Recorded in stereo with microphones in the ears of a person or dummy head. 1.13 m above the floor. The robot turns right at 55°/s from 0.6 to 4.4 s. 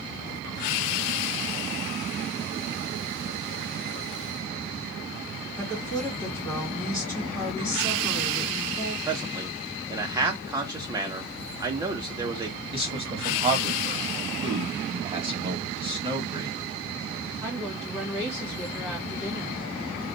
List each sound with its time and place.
5.6 s a woman speaking: 10° left (ahead or behind), 2.5 m
9.1 s a man speaking: 20° right (ahead or behind), 1.1 m
12.7 s a man speaking: 30° right (ahead or behind), 1.4 m
17.4 s a woman speaking: 5° right (ahead or behind), 1.6 m